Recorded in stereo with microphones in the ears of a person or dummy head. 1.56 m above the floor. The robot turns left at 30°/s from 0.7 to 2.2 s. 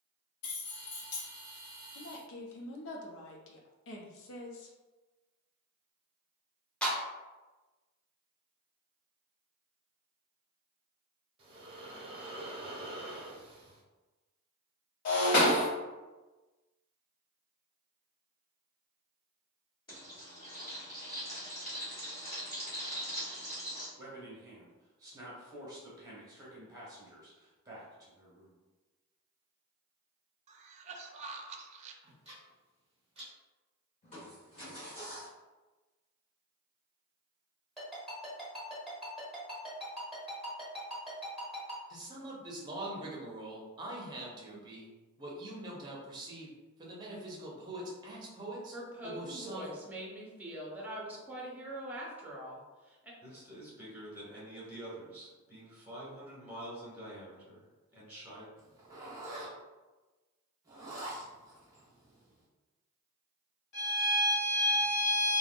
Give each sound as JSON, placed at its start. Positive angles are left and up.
{"t": 0.4, "sound": "keys jangling", "side_deg": 60, "distance_m": 1.2}
{"t": 1.9, "sound": "a woman speaking", "side_deg": 80, "distance_m": 0.6}
{"t": 6.8, "sound": "a clap", "side_deg": 10, "distance_m": 1.0}
{"t": 11.4, "sound": "breathing", "side_deg": -25, "distance_m": 0.8}
{"t": 15.1, "sound": "breaking glass", "side_deg": 50, "distance_m": 1.0}
{"t": 19.9, "sound": "frying", "side_deg": 25, "distance_m": 1.5}
{"t": 24.0, "sound": "a man speaking", "side_deg": -20, "distance_m": 1.3}
{"t": 30.5, "sound": "a cough", "side_deg": -35, "distance_m": 0.6}
{"t": 32.0, "sound": "ticking", "side_deg": -30, "distance_m": 0.8}
{"t": 34.0, "sound": "crushing", "side_deg": 40, "distance_m": 1.6}
{"t": 37.8, "sound": "a ringtone", "side_deg": 5, "distance_m": 1.8}
{"t": 41.9, "sound": "a man speaking", "side_deg": -20, "distance_m": 0.8}
{"t": 48.7, "sound": "a woman speaking", "side_deg": -10, "distance_m": 0.8}
{"t": 53.2, "sound": "a man speaking", "side_deg": -10, "distance_m": 1.7}
{"t": 58.6, "sound": "a zipper", "side_deg": -20, "distance_m": 0.6}
{"t": 63.7, "sound": "a violin", "side_deg": 65, "distance_m": 0.9}